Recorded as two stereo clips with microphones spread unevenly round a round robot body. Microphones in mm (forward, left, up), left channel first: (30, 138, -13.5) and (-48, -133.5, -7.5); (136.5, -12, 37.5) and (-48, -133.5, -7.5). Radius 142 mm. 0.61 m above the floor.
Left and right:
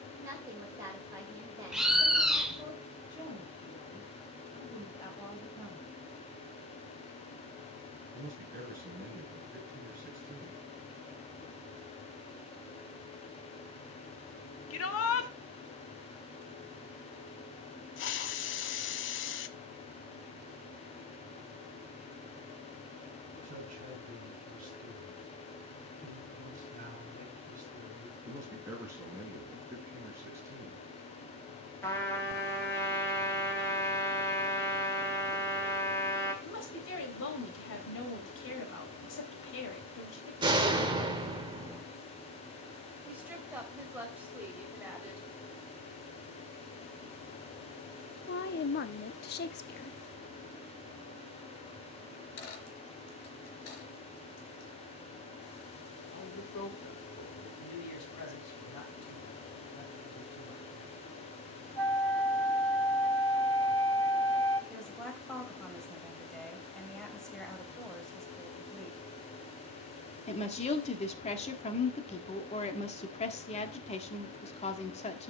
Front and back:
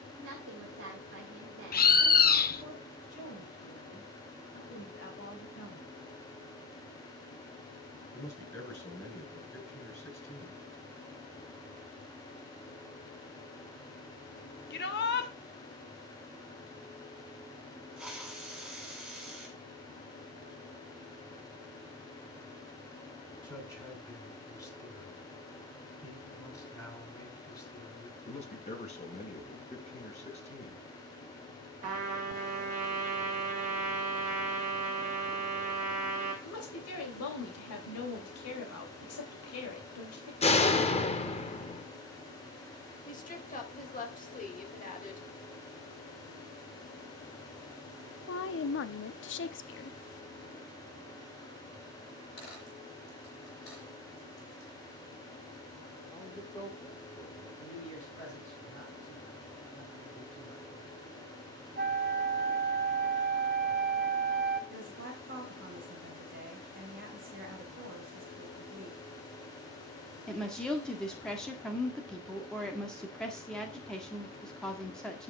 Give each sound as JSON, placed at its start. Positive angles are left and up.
{"t": 0.1, "sound": "a woman speaking", "azimuth_deg": 175, "distance_m": 2.5}
{"t": 1.7, "sound": "a bird", "azimuth_deg": -20, "distance_m": 1.0}
{"t": 3.1, "sound": "a woman speaking", "azimuth_deg": 0, "distance_m": 3.5}
{"t": 8.1, "sound": "a man speaking", "azimuth_deg": -45, "distance_m": 6.5}
{"t": 14.7, "sound": "a shout", "azimuth_deg": 75, "distance_m": 1.5}
{"t": 18.0, "sound": "a hiss", "azimuth_deg": 120, "distance_m": 0.8}
{"t": 23.4, "sound": "a man speaking", "azimuth_deg": -45, "distance_m": 5.5}
{"t": 28.2, "sound": "a man speaking", "azimuth_deg": -25, "distance_m": 6.0}
{"t": 31.8, "sound": "a trumpet", "azimuth_deg": 155, "distance_m": 4.0}
{"t": 36.4, "sound": "a woman speaking", "azimuth_deg": 30, "distance_m": 3.5}
{"t": 40.4, "sound": "a door slam", "azimuth_deg": -30, "distance_m": 1.6}
{"t": 43.0, "sound": "a woman speaking", "azimuth_deg": -20, "distance_m": 3.5}
{"t": 48.3, "sound": "a woman speaking", "azimuth_deg": 40, "distance_m": 0.8}
{"t": 52.1, "sound": "a dropped coin", "azimuth_deg": 90, "distance_m": 3.5}
{"t": 56.1, "sound": "a man speaking", "azimuth_deg": 115, "distance_m": 2.5}
{"t": 57.6, "sound": "a man speaking", "azimuth_deg": 100, "distance_m": 4.0}
{"t": 61.8, "sound": "a flute", "azimuth_deg": -105, "distance_m": 1.9}
{"t": 64.7, "sound": "a woman speaking", "azimuth_deg": 160, "distance_m": 3.0}
{"t": 70.3, "sound": "a woman speaking", "azimuth_deg": 130, "distance_m": 1.5}